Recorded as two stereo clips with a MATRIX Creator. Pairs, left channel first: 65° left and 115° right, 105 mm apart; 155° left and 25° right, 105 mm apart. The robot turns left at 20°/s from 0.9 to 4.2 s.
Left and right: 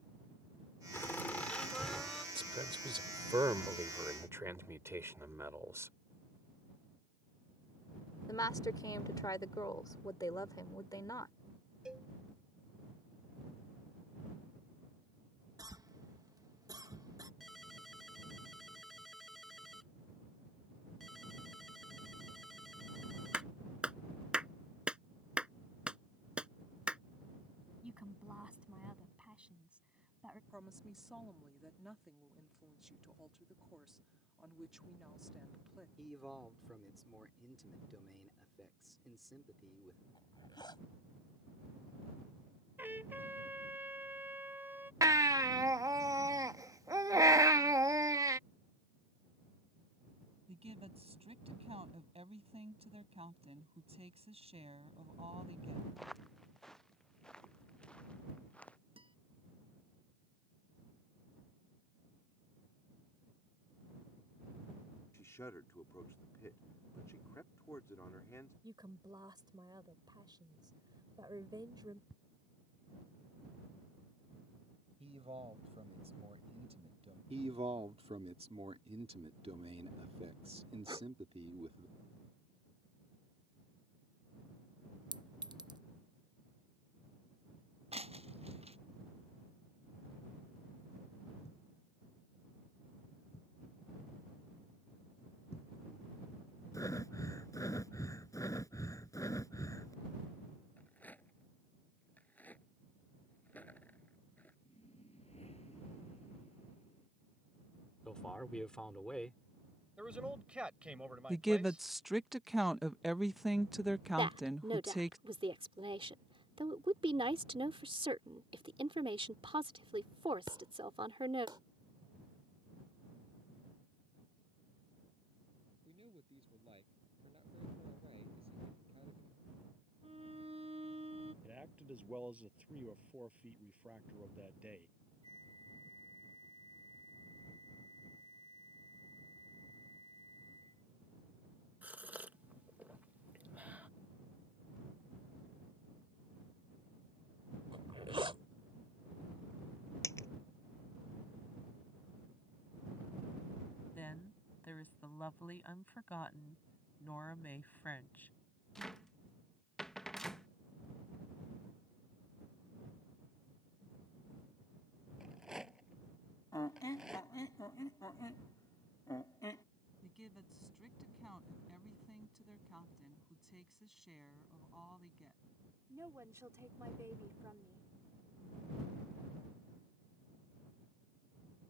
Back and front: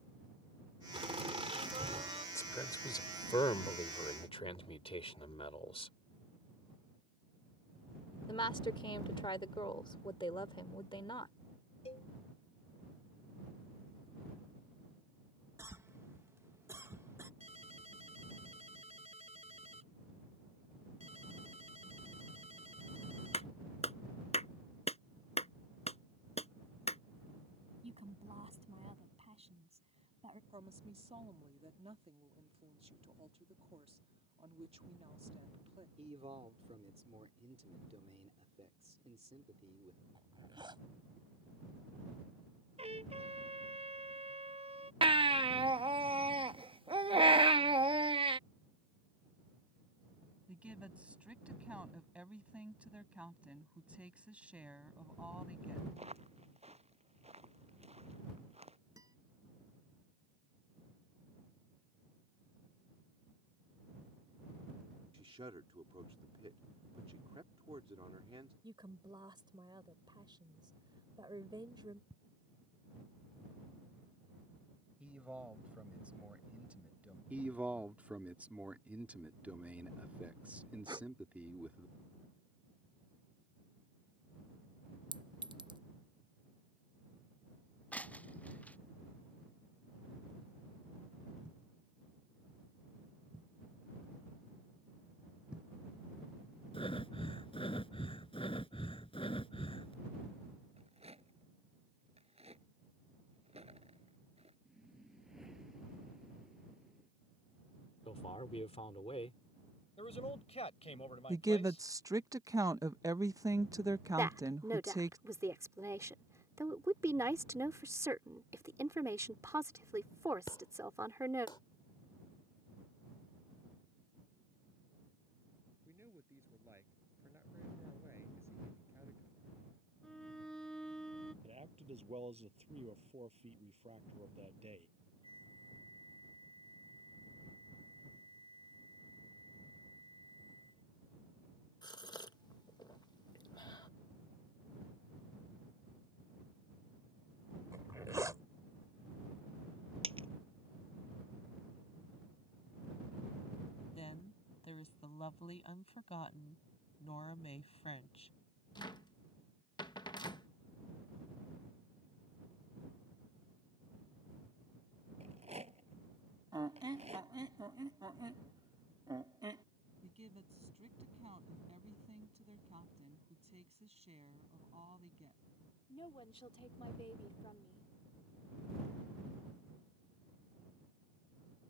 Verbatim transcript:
Spence was a firm believer in the transmutation of metals. The master came to try the girls. Would they love him? Would they not? You can blast my other passions, but promise me solemnly that nothing will influence you to alter the course on which we now stand pledged. He evolved from its more intimate domain effects in sympathy with... They give a strict account of everything to their captain, who takes a share of all they get. She shuddered to approach the pit, but she crept towards it on her hands. You can blast my other passions, but revenge rem- He evolved from its more intimate domain. He evolved from its more intimate domain effects in sympathy with... So far, we have found a way. There was an old cat came over to my They place. Give a strict account of everything to their captain, that, who no takes... doubt, was the explanation, though it would be nice to know for certain if the information positively forced itself on her note. We knew what these were like, for not very far away is how to... It acted as well as a three or four feet refractor of that day. Then there is the lovely, unforgotten Nora Mae French. They give a strict account of everything to their captain, who takes a share of all they get. No one shall take my baby from me.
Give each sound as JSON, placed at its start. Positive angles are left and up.
{"t": 0.9, "sound": "laughter", "azimuth_deg": 0}
{"t": 2.4, "sound": "a man speaking", "azimuth_deg": -140}
{"t": 8.3, "sound": "a woman speaking", "azimuth_deg": 120}
{"t": 11.8, "sound": "a cowbell", "azimuth_deg": 165}
{"t": 15.6, "sound": "a cough", "azimuth_deg": -75}
{"t": 17.4, "sound": "a ringtone", "azimuth_deg": -20}
{"t": 23.3, "sound": "a clap", "azimuth_deg": 165}
{"t": 27.8, "sound": "a woman speaking", "azimuth_deg": -35}
{"t": 30.5, "sound": "a woman speaking", "azimuth_deg": -25}
{"t": 36.0, "sound": "a man speaking", "azimuth_deg": -20}
{"t": 40.1, "sound": "a zipper", "azimuth_deg": 20}
{"t": 42.8, "sound": "a trumpet", "azimuth_deg": -40}
{"t": 45.0, "sound": "a baby crying", "azimuth_deg": -55}
{"t": 50.5, "sound": "a woman speaking", "azimuth_deg": -100}
{"t": 56.0, "sound": "footsteps", "azimuth_deg": -20}
{"t": 59.0, "sound": "a guitar", "azimuth_deg": -80}
{"t": 65.1, "sound": "a man speaking", "azimuth_deg": 5}
{"t": 68.6, "sound": "a woman speaking", "azimuth_deg": -65}
{"t": 72.1, "sound": "ticking", "azimuth_deg": -25}
{"t": 75.0, "sound": "a man speaking", "azimuth_deg": -100}
{"t": 77.3, "sound": "a man speaking", "azimuth_deg": -100}
{"t": 80.9, "sound": "breathing", "azimuth_deg": -70}
{"t": 85.1, "sound": "a clink", "azimuth_deg": -65}
{"t": 87.9, "sound": "breaking glass", "azimuth_deg": -125}
{"t": 91.5, "sound": "a thud", "azimuth_deg": 60}
{"t": 96.7, "sound": "breathing", "azimuth_deg": 125}
{"t": 100.8, "sound": "a rattle", "azimuth_deg": -5}
{"t": 104.7, "sound": "a whoosh", "azimuth_deg": 65}
{"t": 108.0, "sound": "a man speaking", "azimuth_deg": 150}
{"t": 110.0, "sound": "a man speaking", "azimuth_deg": 170}
{"t": 111.3, "sound": "a woman speaking", "azimuth_deg": -25}
{"t": 114.2, "sound": "a woman speaking", "azimuth_deg": -85}
{"t": 120.5, "sound": "an explosion", "azimuth_deg": -155}
{"t": 125.8, "sound": "a man speaking", "azimuth_deg": -90}
{"t": 130.0, "sound": "a violin", "azimuth_deg": -120}
{"t": 131.4, "sound": "a man speaking", "azimuth_deg": -35}
{"t": 135.2, "sound": "a flute", "azimuth_deg": 115}
{"t": 141.8, "sound": "a gasp", "azimuth_deg": 180}
{"t": 147.7, "sound": "a zipper", "azimuth_deg": -80}
{"t": 150.0, "sound": "a dropped coin", "azimuth_deg": 5}
{"t": 153.9, "sound": "a woman speaking", "azimuth_deg": 140}
{"t": 158.8, "sound": "a cupboard door", "azimuth_deg": 150}
{"t": 165.2, "sound": "a rattle", "azimuth_deg": -30}
{"t": 166.5, "sound": "a squeak", "azimuth_deg": 20}
{"t": 170.0, "sound": "a woman speaking", "azimuth_deg": -25}
{"t": 175.9, "sound": "a woman speaking", "azimuth_deg": -175}